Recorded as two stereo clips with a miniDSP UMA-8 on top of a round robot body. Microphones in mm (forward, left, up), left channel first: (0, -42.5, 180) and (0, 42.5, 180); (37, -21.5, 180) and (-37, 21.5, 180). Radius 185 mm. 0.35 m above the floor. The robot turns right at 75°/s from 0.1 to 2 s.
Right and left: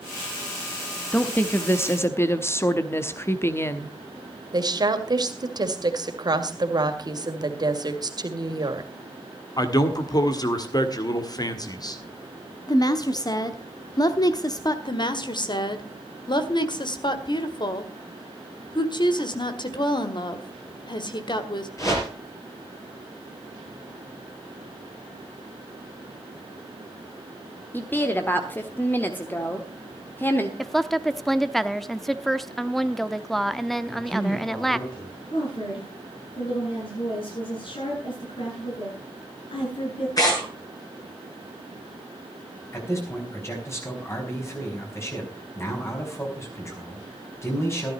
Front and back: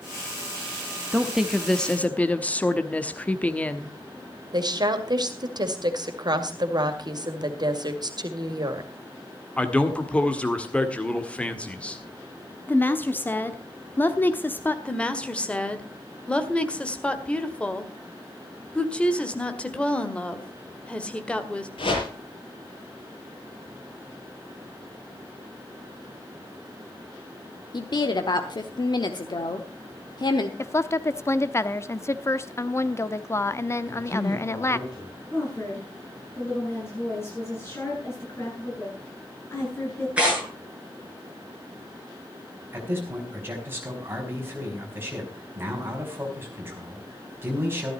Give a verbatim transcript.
Don't think of this as a bit of sordidness creeping in. They shout their statistics across the Rockies and the deserts to New York. I don't propose to respect your little fancies. The master said, love makes a spot. The master said, love makes a spot beautiful. Who chooses not to dwell in love? Has he got wisdom? He beat it about fifteen minutes ago. Him and... It fluffed up its splendid feathers and stood first on one gilded claw and then on the other, and it laughed. Wilfred, the little man's voice was as sharp as the crack of a whip. I forbid that. At this point, projectoscope R B three of the ship, now out of focus control, dimly showed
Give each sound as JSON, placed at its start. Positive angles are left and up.
{"t": 1.1, "sound": "a woman speaking", "azimuth_deg": -150, "distance_m": 1.2}
{"t": 4.5, "sound": "a woman speaking", "azimuth_deg": 120, "distance_m": 2.5}
{"t": 9.6, "sound": "a man speaking", "azimuth_deg": -100, "distance_m": 2.0}
{"t": 12.7, "sound": "a woman speaking", "azimuth_deg": -90, "distance_m": 1.3}
{"t": 14.8, "sound": "a woman speaking", "azimuth_deg": -105, "distance_m": 2.0}
{"t": 21.8, "sound": "a whoosh", "azimuth_deg": -40, "distance_m": 4.5}
{"t": 27.7, "sound": "a woman speaking", "azimuth_deg": -30, "distance_m": 1.4}
{"t": 30.6, "sound": "a woman speaking", "azimuth_deg": -5, "distance_m": 1.1}
{"t": 33.8, "sound": "a man speaking", "azimuth_deg": -70, "distance_m": 6.0}
{"t": 35.3, "sound": "a woman speaking", "azimuth_deg": -90, "distance_m": 8.5}
{"t": 40.2, "sound": "tearing paper", "azimuth_deg": -135, "distance_m": 7.5}
{"t": 42.7, "sound": "a man speaking", "azimuth_deg": -145, "distance_m": 5.0}